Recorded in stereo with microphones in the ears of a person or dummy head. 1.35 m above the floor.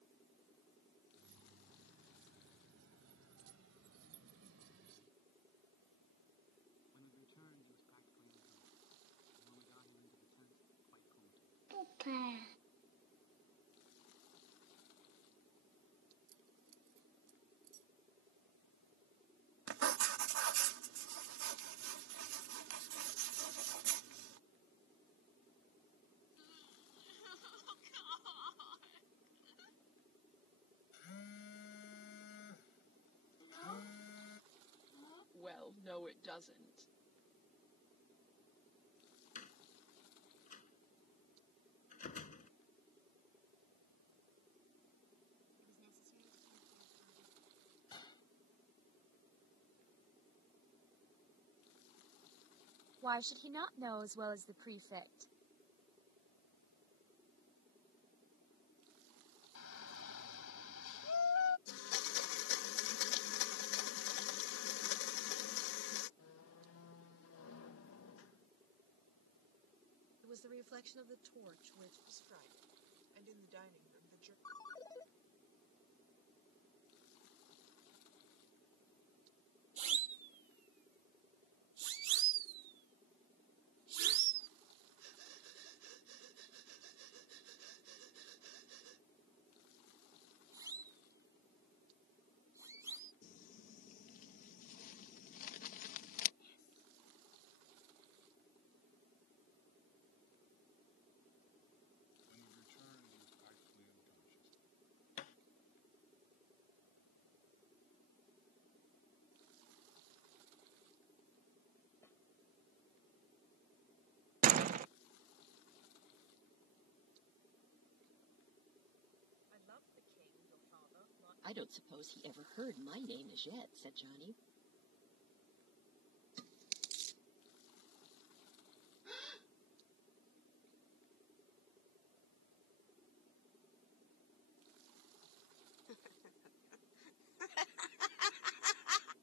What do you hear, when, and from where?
1.1 s keys jangling: 60° right (ahead or behind); by 5.1 s 75° right (ahead or behind)
6.9 s a man speaking: 25° left (ahead or behind)
11.7 s a child speaking: 55° right (ahead or behind)
16.3 s keys jangling: 85° right
19.7 s writing: 65° right (ahead or behind)
26.4 s crying: 75° left (ahead or behind)
30.9 s a phone buzzing: 60° left (ahead or behind)
33.4 s a child speaking: 30° left (ahead or behind)
35.3 s a woman speaking: centre (ahead or behind)
39.4 s a door slam: 45° left (ahead or behind)
45.6 s a woman speaking: 55° right (ahead or behind)
47.9 s a gunshot: 30° left (ahead or behind)
53.0 s a woman speaking: 15° right (ahead or behind)
59.5 s a shout: 75° left (ahead or behind)
61.7 s a blender: 75° left (ahead or behind)
66.2 s a squeak: 75° left (ahead or behind)
70.2 s a woman speaking: 80° right
72.1 s a woman speaking: 80° right
74.5 s a ringtone: 25° left (ahead or behind)
79.8 s a siren: 30° right (ahead or behind); by 84.5 s 80° right
85.0 s breathing: 85° right
90.5 s a siren: 10° right (ahead or behind)
93.2 s crumpling: 40° left (ahead or behind)
96.4 s whispering: 55° left (ahead or behind)
102.3 s a man speaking: 60° left (ahead or behind)
105.2 s a thud: 45° left (ahead or behind)
112.0 s a snare drum: 20° left (ahead or behind)
114.4 s a door slam: 40° right (ahead or behind)
119.5 s a man speaking: 45° right (ahead or behind)
121.4 s a woman speaking: 30° right (ahead or behind)
126.4 s chewing: 55° right (ahead or behind)
129.1 s a gasp: centre (ahead or behind)
135.9 s laughter: 85° left